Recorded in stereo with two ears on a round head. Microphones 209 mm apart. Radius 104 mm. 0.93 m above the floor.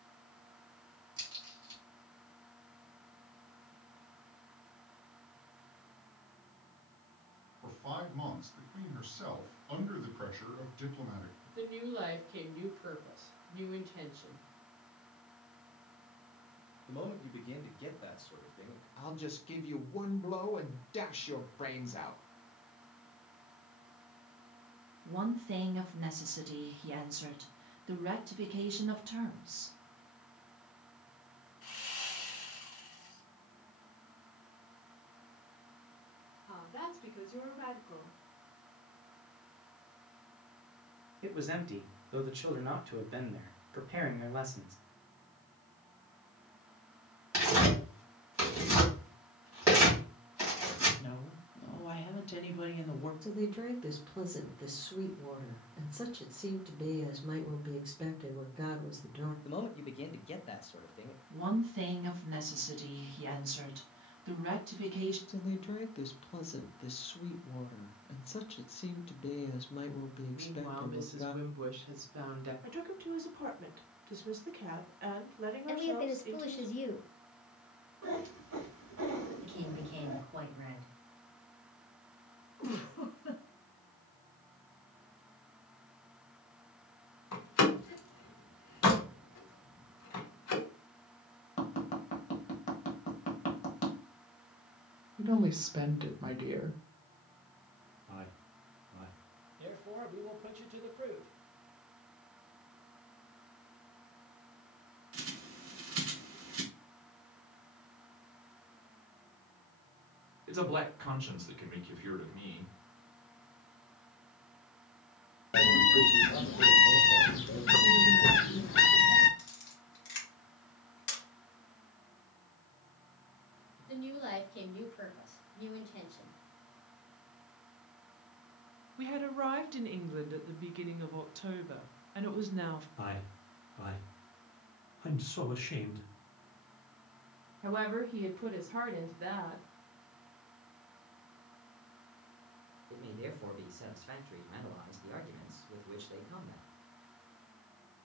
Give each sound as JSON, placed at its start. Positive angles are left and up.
{"t": 1.2, "sound": "a crack", "side_deg": -20, "distance_m": 2.0}
{"t": 7.6, "sound": "a man speaking", "side_deg": -25, "distance_m": 2.5}
{"t": 11.4, "sound": "a woman speaking", "side_deg": -45, "distance_m": 1.1}
{"t": 16.9, "sound": "a man speaking", "side_deg": 20, "distance_m": 0.8}
{"t": 19.0, "sound": "a man speaking", "side_deg": 25, "distance_m": 0.6}
{"t": 25.1, "sound": "a woman speaking", "side_deg": -50, "distance_m": 0.5}
{"t": 31.6, "sound": "sawing", "side_deg": 65, "distance_m": 1.5}
{"t": 36.5, "sound": "a woman speaking", "side_deg": 20, "distance_m": 1.4}
{"t": 41.2, "sound": "a man speaking", "side_deg": -50, "distance_m": 1.3}
{"t": 47.3, "sound": "tearing paper", "side_deg": -10, "distance_m": 2.0}
{"t": 51.0, "sound": "a woman speaking", "side_deg": 30, "distance_m": 0.9}
{"t": 53.2, "sound": "a woman speaking", "side_deg": -5, "distance_m": 0.7}
{"t": 59.5, "sound": "a man speaking", "side_deg": 25, "distance_m": 0.5}
{"t": 61.3, "sound": "a woman speaking", "side_deg": -55, "distance_m": 1.4}
{"t": 65.3, "sound": "a woman speaking", "side_deg": 25, "distance_m": 0.5}
{"t": 70.3, "sound": "a woman speaking", "side_deg": -65, "distance_m": 1.1}
{"t": 72.6, "sound": "a woman speaking", "side_deg": -40, "distance_m": 1.1}
{"t": 75.7, "sound": "a woman speaking", "side_deg": 30, "distance_m": 0.6}
{"t": 78.0, "sound": "a cat meowing", "side_deg": -65, "distance_m": 1.6}
{"t": 79.4, "sound": "a woman speaking", "side_deg": -30, "distance_m": 2.0}
{"t": 82.6, "sound": "a giggle", "side_deg": 55, "distance_m": 1.9}
{"t": 87.3, "sound": "a door slam", "side_deg": 75, "distance_m": 1.0}
{"t": 91.6, "sound": "tapping", "side_deg": 30, "distance_m": 1.0}
{"t": 95.2, "sound": "a woman speaking", "side_deg": -20, "distance_m": 0.7}
{"t": 98.1, "sound": "a man speaking", "side_deg": -30, "distance_m": 1.0}
{"t": 99.6, "sound": "a man speaking", "side_deg": -30, "distance_m": 0.9}
{"t": 105.1, "sound": "a bird", "side_deg": -60, "distance_m": 1.2}
{"t": 110.5, "sound": "a man speaking", "side_deg": -45, "distance_m": 1.9}
{"t": 115.5, "sound": "a scream", "side_deg": 55, "distance_m": 0.5}
{"t": 119.4, "sound": "a camera shutter", "side_deg": 50, "distance_m": 1.3}
{"t": 123.8, "sound": "a woman speaking", "side_deg": 45, "distance_m": 1.2}
{"t": 129.0, "sound": "a woman speaking", "side_deg": -50, "distance_m": 0.5}
{"t": 133.0, "sound": "a man speaking", "side_deg": 45, "distance_m": 1.0}
{"t": 137.6, "sound": "a woman speaking", "side_deg": -40, "distance_m": 0.6}
{"t": 142.9, "sound": "a man speaking", "side_deg": -50, "distance_m": 0.8}